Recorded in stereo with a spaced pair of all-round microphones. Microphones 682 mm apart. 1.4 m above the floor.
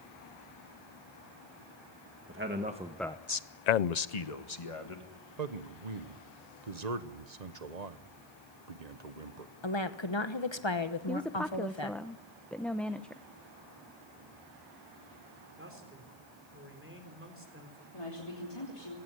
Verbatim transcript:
I've had enough of bats and mosquitoes, he added. Suddenly, Weena, deserting the central aisle, began to whimper. A lamp could not have expired with more awful effect. He was a popular fellow, but no manager. Dustin will remain amongst them. I shall be content if she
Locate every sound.
2.3 s a man speaking: 20° right (ahead or behind), 1.9 m; by 5.1 s 45° left (ahead or behind), 2.5 m
5.4 s a man speaking: 70° right (ahead or behind), 1.3 m
9.6 s a woman speaking: 40° left (ahead or behind), 1.3 m
11.1 s a woman speaking: centre (ahead or behind), 0.6 m
15.5 s a man speaking: 20° right (ahead or behind), 4 m
17.9 s a woman speaking: 50° left (ahead or behind), 3.5 m